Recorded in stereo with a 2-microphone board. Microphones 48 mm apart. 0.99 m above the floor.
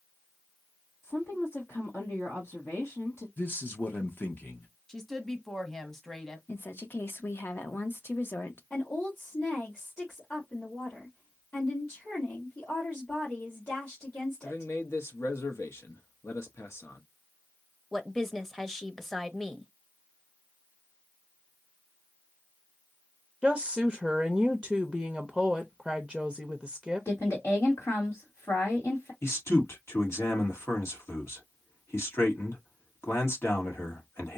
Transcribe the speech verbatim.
Something must have come under your observation to... This is what I'm thinking. She stood before him, straight in. In such a case, we have at once to resort. An old snag sticks up in the water, and in turning, the otter's body is dashed against it. Having made this reservation, let us pass on. What business has she beside me? Just suit her, and you too, being a poet, cried Josie with a skip. Dip into egg and crumbs, fry in fat. He stooped to examine the furnace flues. He straightened, glanced down at her, and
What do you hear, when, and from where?
1.0 s a woman speaking: 55° left (ahead or behind), 1.2 m
3.4 s a man speaking: 45° left (ahead or behind), 1.0 m
4.9 s a woman speaking: 5° left (ahead or behind), 0.9 m
6.5 s a woman speaking: 50° left (ahead or behind), 0.9 m
8.7 s a woman speaking: 50° left (ahead or behind), 2.5 m
14.4 s a man speaking: 70° left (ahead or behind), 1.0 m
17.9 s a woman speaking: 10° left (ahead or behind), 0.8 m
23.4 s a woman speaking: 10° left (ahead or behind), 0.6 m
27.1 s a woman speaking: 70° left (ahead or behind), 1.3 m
29.2 s a man speaking: 65° left (ahead or behind), 1.5 m